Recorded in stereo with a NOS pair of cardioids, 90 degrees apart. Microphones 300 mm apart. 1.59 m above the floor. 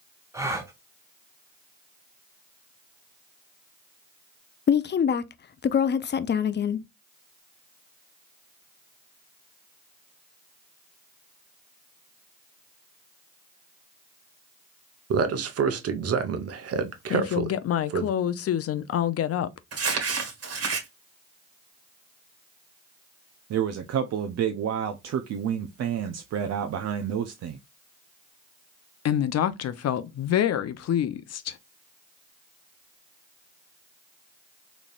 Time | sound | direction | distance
0.3 | a gasp | 10° right | 1.0 m
4.7 | a woman speaking | 35° left | 0.5 m
15.1 | a man speaking | 55° right | 1.0 m
17.1 | a woman speaking | 50° left | 0.5 m
19.7 | crumpling | 55° right | 1.5 m
23.5 | a man speaking | 55° right | 0.6 m
29.1 | a woman speaking | 55° left | 0.7 m